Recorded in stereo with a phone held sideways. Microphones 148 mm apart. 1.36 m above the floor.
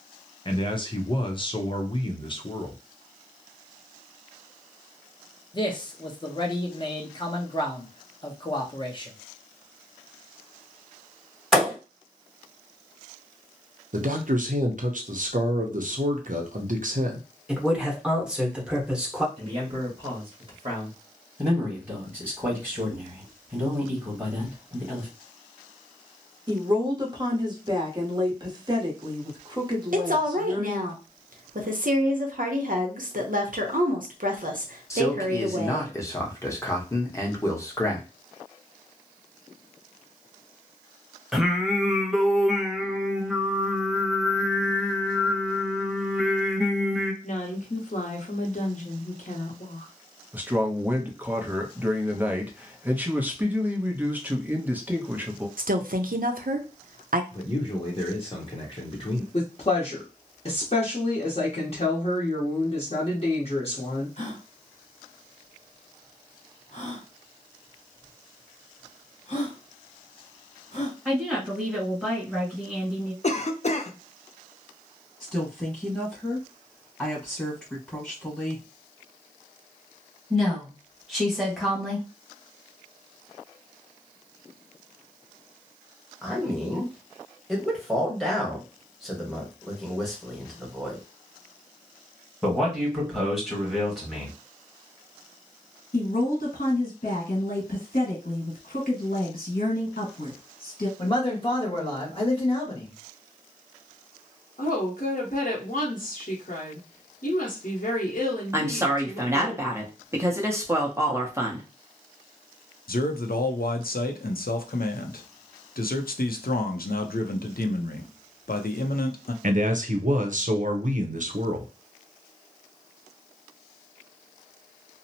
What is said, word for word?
And as he was, so are we in this world. This was the ready-made common ground of cooperation. The doctor's hand touched the scar of the sword cut on Dick's head. It would have answered the purpose quite... And the Emperor paused with a frown. The memory of dogs is quite extraordinary, and only equaled by that of the elephant. He rolled upon his back and lay pathetically with crooked legs. It's all right now. With a series of hearty hugs that left her almost breathless, they Silk hurried is away. Not as soft as cotton and will scrap. None can fly from a dungeon who cannot walk. A strong wind caught her during the night, and she was speedily reduced to indistinguishable. Still thinking of her? I... But usually there is some connection between... With pleasure, especially as I can tell her your wound is not a dangerous one. I do not believe it will bite, Raggedy Andy. Still thinking of her? I observed reproachfully. No, she said calmly. I mean, it would fall down, said the monk, looking wistfully into the void. But what do you propose to reveal to me? He rolled upon his back and lay pathetically with crooked legs yearning upward. Still. When Mother and Father were alive, I lived in Albany. Oh, go to bed at once, she cried. You must be very ill indeed. I'm sorry you found out about it, because it has spoiled all our fun. Observe that all wide sight and self-command deserts these throngs now driven to demonry by the imminent... And as he was, so are we in this world.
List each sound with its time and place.
0.5 s a man speaking: 35° left (ahead or behind), 0.6 m
5.5 s a man speaking: 30° left (ahead or behind), 0.8 m
11.5 s a thud: centre (ahead or behind), 1.6 m
13.9 s a man speaking: 60° right (ahead or behind), 0.7 m
17.5 s a man speaking: 5° right (ahead or behind), 1.1 m
19.4 s a man speaking: 35° right (ahead or behind), 1.1 m
21.4 s a man speaking: 5° right (ahead or behind), 1.4 m
26.5 s a woman speaking: 30° right (ahead or behind), 1.0 m
29.9 s a woman speaking: 65° right (ahead or behind), 0.8 m
34.9 s a man speaking: 20° left (ahead or behind), 0.9 m
41.3 s singing: 5° right (ahead or behind), 0.5 m
47.2 s a woman speaking: 55° left (ahead or behind), 1.0 m
50.3 s a man speaking: 10° right (ahead or behind), 0.6 m
55.6 s a woman speaking: 70° right (ahead or behind), 0.5 m
57.3 s a man speaking: 30° left (ahead or behind), 0.7 m
59.3 s a woman speaking: 45° left (ahead or behind), 0.9 m
64.2 s a gasp: 45° left (ahead or behind), 1.6 m
71.0 s a woman speaking: centre (ahead or behind), 1.4 m
73.2 s a cough: 50° left (ahead or behind), 0.6 m
75.2 s a woman speaking: 5° left (ahead or behind), 1.2 m
80.3 s a woman speaking: centre (ahead or behind), 1.3 m
86.2 s a man speaking: centre (ahead or behind), 1.2 m
92.4 s a man speaking: centre (ahead or behind), 1.4 m
95.9 s a woman speaking: 75° left (ahead or behind), 1.5 m
101.0 s a man speaking: 35° left (ahead or behind), 1.1 m
104.6 s a woman speaking: 60° left (ahead or behind), 1.0 m
108.5 s a woman speaking: 20° right (ahead or behind), 0.8 m
112.9 s a man speaking: 80° left, 0.5 m
119.4 s a man speaking: 60° right (ahead or behind), 0.6 m